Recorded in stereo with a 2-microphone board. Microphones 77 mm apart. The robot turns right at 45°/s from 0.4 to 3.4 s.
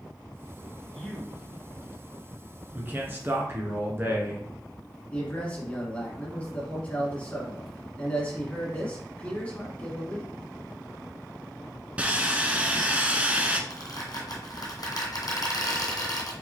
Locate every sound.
0.9 s a man speaking: 10° left (ahead or behind), 1.9 m; by 1.4 s centre (ahead or behind), 1.9 m
2.7 s a man speaking: 25° right (ahead or behind), 1.5 m; by 4.5 s 35° right (ahead or behind), 1.5 m
5.1 s a man speaking: 20° left (ahead or behind), 1.7 m
12.0 s sawing: 20° right (ahead or behind), 0.6 m
13.7 s a squeak: 55° left (ahead or behind), 1.7 m